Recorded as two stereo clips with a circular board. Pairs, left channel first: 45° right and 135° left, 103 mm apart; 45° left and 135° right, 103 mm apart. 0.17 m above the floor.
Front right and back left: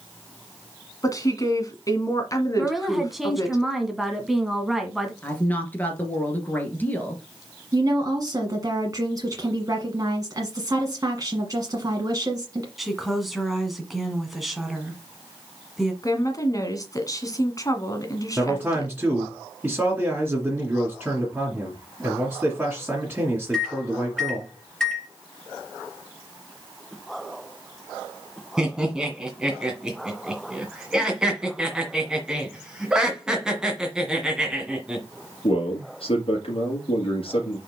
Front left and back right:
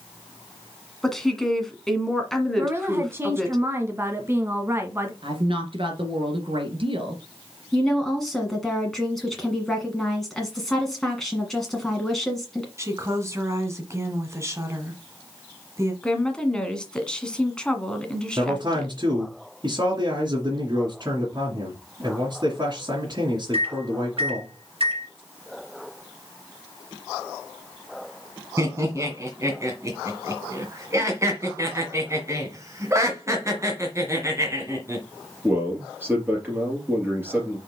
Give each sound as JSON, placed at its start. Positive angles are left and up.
{"t": 1.0, "sound": "a woman speaking", "azimuth_deg": -40, "distance_m": 1.7}
{"t": 2.6, "sound": "a woman speaking", "azimuth_deg": -140, "distance_m": 1.1}
{"t": 5.2, "sound": "a woman speaking", "azimuth_deg": -115, "distance_m": 2.0}
{"t": 7.7, "sound": "a woman speaking", "azimuth_deg": 130, "distance_m": 1.4}
{"t": 12.8, "sound": "a woman speaking", "azimuth_deg": -140, "distance_m": 1.7}
{"t": 16.0, "sound": "a woman speaking", "azimuth_deg": -30, "distance_m": 1.7}
{"t": 18.4, "sound": "a man speaking", "azimuth_deg": -155, "distance_m": 2.5}
{"t": 23.5, "sound": "a microwave", "azimuth_deg": -125, "distance_m": 3.0}
{"t": 28.6, "sound": "laughter", "azimuth_deg": -150, "distance_m": 1.8}
{"t": 35.4, "sound": "a man speaking", "azimuth_deg": -65, "distance_m": 3.5}